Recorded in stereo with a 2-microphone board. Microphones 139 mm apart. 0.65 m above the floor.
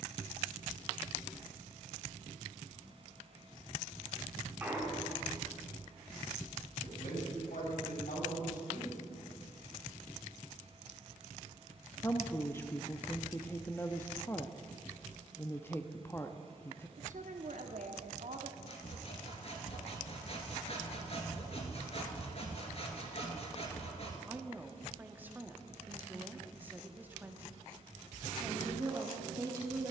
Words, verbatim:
Some foolish people think they take another's part when they take the part. Children were aware that all the I know Frank's friend. He's the one who said he was twenty. And you will stay to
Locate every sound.
4.6 s a clunk: 15° right (ahead or behind), 1.6 m
6.8 s a man speaking: 70° left (ahead or behind), 4 m
12.0 s a woman speaking: 15° left (ahead or behind), 0.5 m
17.0 s a woman speaking: 65° right (ahead or behind), 1.0 m
18.7 s sawing: 50° left (ahead or behind), 2 m
24.3 s a woman speaking: 15° right (ahead or behind), 0.9 m
28.4 s a woman speaking: 25° right (ahead or behind), 1.4 m